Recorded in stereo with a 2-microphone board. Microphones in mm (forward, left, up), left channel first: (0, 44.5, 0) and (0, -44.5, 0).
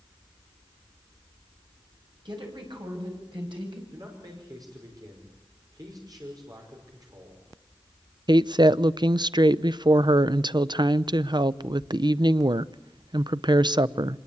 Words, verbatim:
Get it recorded and take it. Do not make haste to begin. Haste shows lack of control. Kate sat looking straight before her until time to help with the evening work and prepare supper.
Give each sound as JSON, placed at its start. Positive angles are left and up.
{"t": 2.2, "sound": "a woman speaking", "side_deg": -60, "distance_m": 6.5}
{"t": 3.9, "sound": "a man speaking", "side_deg": -50, "distance_m": 5.5}
{"t": 8.3, "sound": "a woman speaking", "side_deg": -55, "distance_m": 0.5}